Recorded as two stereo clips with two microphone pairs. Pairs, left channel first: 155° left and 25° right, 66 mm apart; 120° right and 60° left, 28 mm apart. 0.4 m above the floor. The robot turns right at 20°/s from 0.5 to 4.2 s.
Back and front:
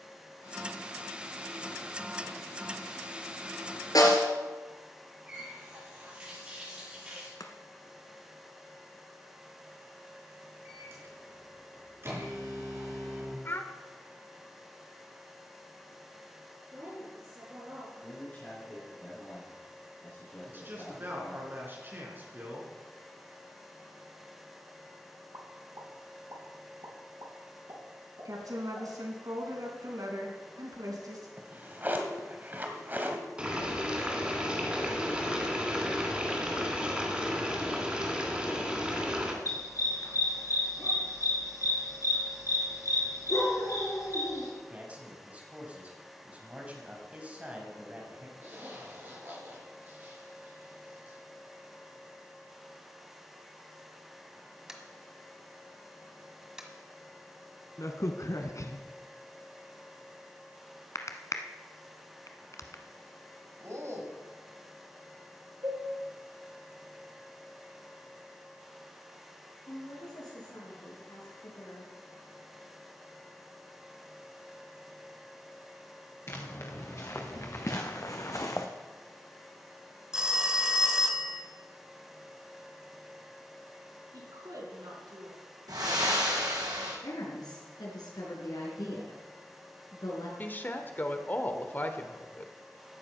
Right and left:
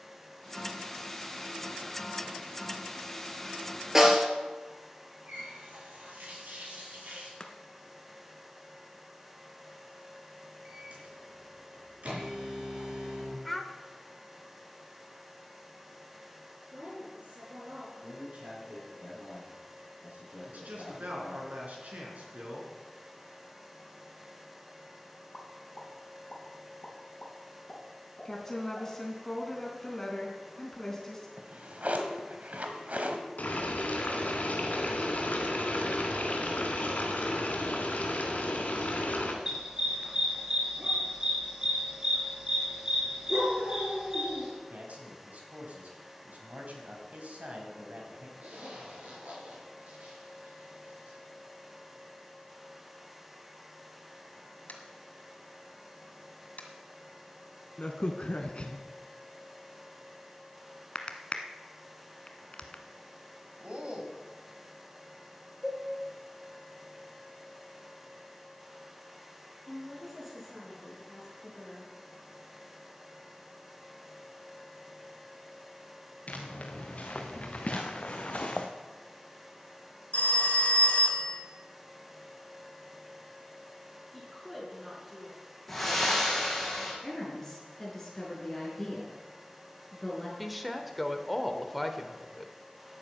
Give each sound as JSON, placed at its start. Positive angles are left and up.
{"t": 4.0, "sound": "a snare drum", "azimuth_deg": 130, "distance_m": 2.0}
{"t": 5.3, "sound": "a running tap", "azimuth_deg": 45, "distance_m": 7.5}
{"t": 7.4, "sound": "chopping", "azimuth_deg": 175, "distance_m": 1.3}
{"t": 10.7, "sound": "a microwave", "azimuth_deg": 25, "distance_m": 4.5}
{"t": 13.4, "sound": "a child speaking", "azimuth_deg": 150, "distance_m": 0.9}
{"t": 16.7, "sound": "a woman speaking", "azimuth_deg": 40, "distance_m": 6.5}
{"t": 18.0, "sound": "a man speaking", "azimuth_deg": 95, "distance_m": 6.5}
{"t": 20.4, "sound": "a man speaking", "azimuth_deg": 30, "distance_m": 4.0}
{"t": 25.3, "sound": "a pop", "azimuth_deg": -60, "distance_m": 3.0}
{"t": 28.2, "sound": "a woman speaking", "azimuth_deg": -45, "distance_m": 3.5}
{"t": 31.4, "sound": "a drawer", "azimuth_deg": 35, "distance_m": 1.5}
{"t": 33.4, "sound": "boiling", "azimuth_deg": -100, "distance_m": 2.5}
{"t": 39.5, "sound": "a dog barking", "azimuth_deg": 120, "distance_m": 3.5}
{"t": 44.7, "sound": "a man speaking", "azimuth_deg": 40, "distance_m": 3.0}
{"t": 48.4, "sound": "a zipper", "azimuth_deg": 30, "distance_m": 6.0}
{"t": 54.7, "sound": "tapping", "azimuth_deg": -105, "distance_m": 1.7}
{"t": 57.8, "sound": "a crack", "azimuth_deg": -170, "distance_m": 1.1}
{"t": 63.6, "sound": "a man speaking", "azimuth_deg": 10, "distance_m": 3.0}
{"t": 65.6, "sound": "a cowbell", "azimuth_deg": -25, "distance_m": 4.5}
{"t": 69.7, "sound": "a woman speaking", "azimuth_deg": 145, "distance_m": 6.0}
{"t": 76.3, "sound": "footsteps", "azimuth_deg": -160, "distance_m": 3.0}
{"t": 80.1, "sound": "a phone ringing", "azimuth_deg": -105, "distance_m": 1.4}
{"t": 84.1, "sound": "a woman speaking", "azimuth_deg": -25, "distance_m": 5.0}
{"t": 85.7, "sound": "breathing", "azimuth_deg": -35, "distance_m": 4.0}
{"t": 87.0, "sound": "a woman speaking", "azimuth_deg": 160, "distance_m": 4.5}
{"t": 90.4, "sound": "a woman speaking", "azimuth_deg": 145, "distance_m": 1.2}